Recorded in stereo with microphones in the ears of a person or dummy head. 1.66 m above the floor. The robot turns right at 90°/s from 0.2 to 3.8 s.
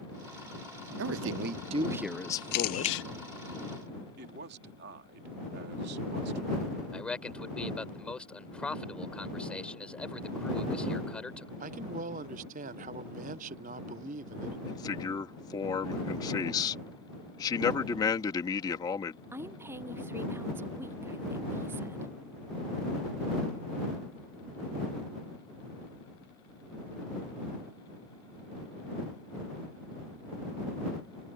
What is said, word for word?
Everything we do here is foolish. It was denied, as was I reckon 'twould be about the most unprofitable conversation as ever the crew of this here cutter took. I can well understand how a man should not believe in it. In figure, form, and face. She never demanded immediate homage. I am paying you three pounds a week, I think he said.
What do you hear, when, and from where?
1.0 s a man speaking: 95° right; by 3.1 s 95° left
2.5 s a camera shutter: 115° left; by 3.0 s 160° left
4.2 s a man speaking: 55° right (ahead or behind)
6.9 s a man speaking: centre (ahead or behind)
11.6 s a man speaking: 40° right (ahead or behind)
14.7 s a man speaking: 30° left (ahead or behind)
19.3 s a woman speaking: 15° right (ahead or behind)